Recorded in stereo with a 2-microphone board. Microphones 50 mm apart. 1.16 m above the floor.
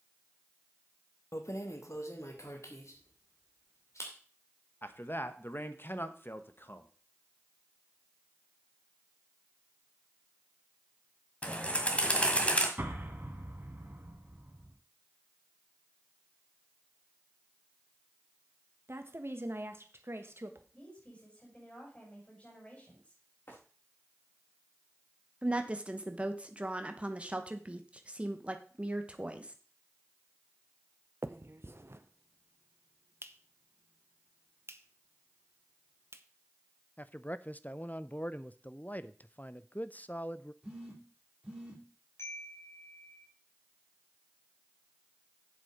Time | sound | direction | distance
1.3 | keys jangling | 75° left (ahead or behind) | 0.9 m
4.8 | a man speaking | 45° left (ahead or behind) | 1.1 m
11.4 | a bird | 25° left (ahead or behind) | 1.7 m
12.8 | an explosion | 45° right (ahead or behind) | 2 m
18.9 | a woman speaking | 55° right (ahead or behind) | 1.3 m
20.7 | a woman speaking | 25° left (ahead or behind) | 5 m
23.5 | footsteps | 50° left (ahead or behind) | 5 m
25.4 | a woman speaking | 25° right (ahead or behind) | 1.0 m
31.2 | a finger snap | 55° right (ahead or behind) | 0.8 m
37.0 | a man speaking | 35° left (ahead or behind) | 0.5 m
40.6 | a phone buzzing | 15° right (ahead or behind) | 4 m
42.2 | a chime | 65° left (ahead or behind) | 4 m